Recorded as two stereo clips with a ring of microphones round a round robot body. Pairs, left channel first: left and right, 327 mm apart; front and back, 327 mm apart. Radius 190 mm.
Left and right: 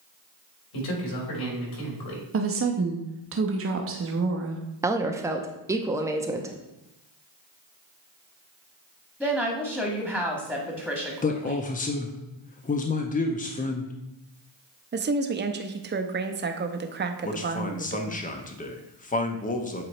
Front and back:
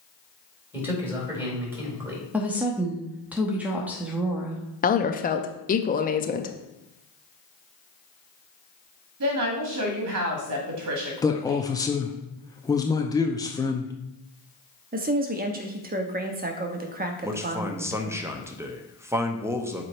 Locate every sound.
0.7 s a man speaking: 95° left, 3.5 m
2.3 s a woman speaking: 95° right, 0.9 m
4.8 s a woman speaking: 20° right, 0.6 m
9.2 s a woman speaking: 175° left, 1.5 m
11.2 s a man speaking: 65° left, 0.6 m
14.9 s a woman speaking: 130° right, 0.7 m
17.2 s a man speaking: 110° left, 0.9 m